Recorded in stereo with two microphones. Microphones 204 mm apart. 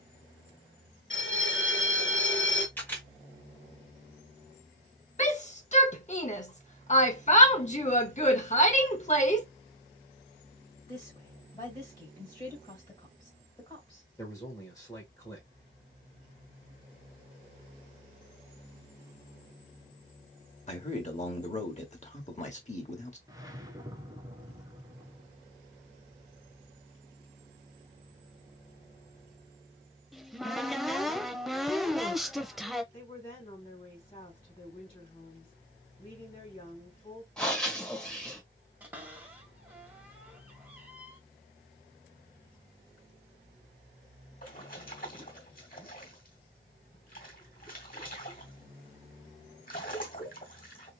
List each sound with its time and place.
1.1 s a bell: 70° left (ahead or behind), 1.2 m
2.8 s a camera shutter: 10° left (ahead or behind), 2 m
5.2 s a shout: 35° left (ahead or behind), 1.1 m
10.9 s a woman speaking: 20° left (ahead or behind), 2.5 m
14.2 s a man speaking: 15° left (ahead or behind), 1.5 m
20.7 s a man speaking: 35° left (ahead or behind), 1.2 m
23.3 s a whoosh: 15° right (ahead or behind), 1.0 m
30.1 s a cupboard door: centre (ahead or behind), 0.7 m
32.9 s a woman speaking: 30° left (ahead or behind), 2.5 m
37.4 s breathing: 5° left (ahead or behind), 1.6 m
38.8 s a cupboard door: 10° right (ahead or behind), 2 m
44.4 s a splash: 45° left (ahead or behind), 1.7 m